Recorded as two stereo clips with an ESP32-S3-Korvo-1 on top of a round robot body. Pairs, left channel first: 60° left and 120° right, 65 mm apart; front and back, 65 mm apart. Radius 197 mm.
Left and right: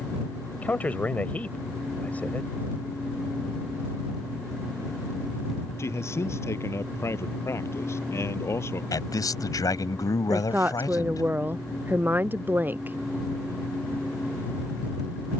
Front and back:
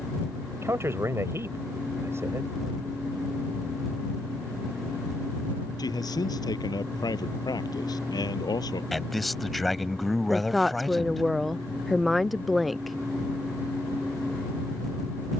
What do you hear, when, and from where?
0.5 s a man speaking: 130° left
5.8 s a man speaking: 15° left
8.9 s a man speaking: 90° left
10.3 s a woman speaking: 90° right